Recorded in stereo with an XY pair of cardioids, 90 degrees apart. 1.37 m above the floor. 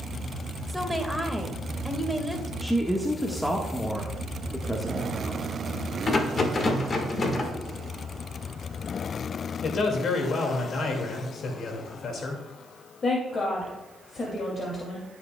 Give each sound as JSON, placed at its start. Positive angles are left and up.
{"t": 0.7, "sound": "a woman speaking", "azimuth_deg": 5, "distance_m": 1.8}
{"t": 2.6, "sound": "a woman speaking", "azimuth_deg": 5, "distance_m": 1.4}
{"t": 6.1, "sound": "a rattle", "azimuth_deg": 45, "distance_m": 1.5}
{"t": 9.6, "sound": "a man speaking", "azimuth_deg": 65, "distance_m": 2.0}
{"t": 13.0, "sound": "a woman speaking", "azimuth_deg": 50, "distance_m": 2.5}